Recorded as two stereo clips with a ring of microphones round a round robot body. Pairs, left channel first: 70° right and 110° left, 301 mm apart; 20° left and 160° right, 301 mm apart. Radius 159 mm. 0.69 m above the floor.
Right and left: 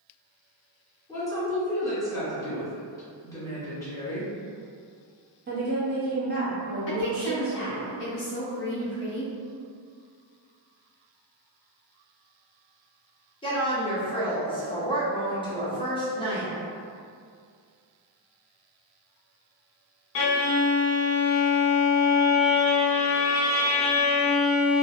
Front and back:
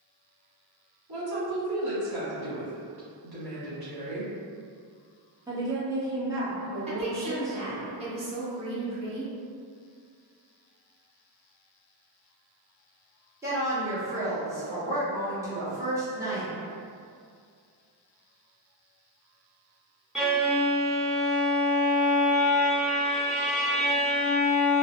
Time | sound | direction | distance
1.1 | a woman speaking | 145° right | 1.7 m
5.5 | a woman speaking | 135° left | 1.1 m
6.9 | a woman speaking | 95° right | 0.9 m
13.4 | a woman speaking | 100° right | 1.1 m
20.1 | a violin | 70° right | 0.5 m